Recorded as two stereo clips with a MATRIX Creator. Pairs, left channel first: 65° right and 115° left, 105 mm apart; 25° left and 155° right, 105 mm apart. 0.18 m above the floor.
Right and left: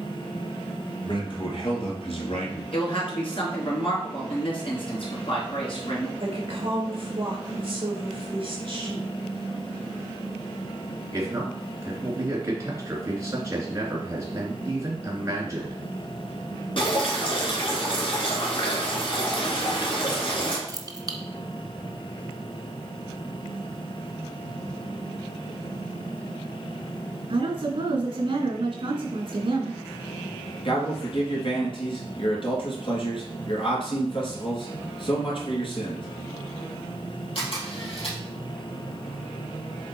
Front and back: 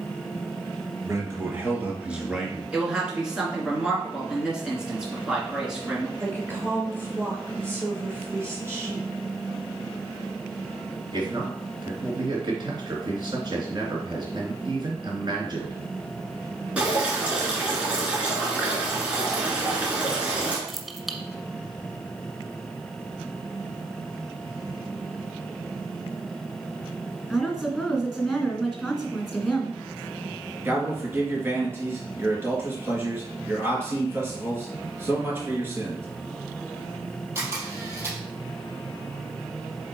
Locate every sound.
1.0 s a man speaking: 100° right, 2.5 m; by 2.6 s 65° right, 2 m
2.7 s a woman speaking: 75° right, 2.5 m
6.2 s a woman speaking: 140° left, 3 m
11.1 s a man speaking: 170° left, 2.5 m
16.8 s dripping: 80° right, 2.5 m
20.7 s keys jangling: 110° left, 0.8 m
27.3 s a woman speaking: 115° left, 2 m
30.6 s a man speaking: 95° right, 3 m
37.4 s a camera shutter: 95° right, 3.5 m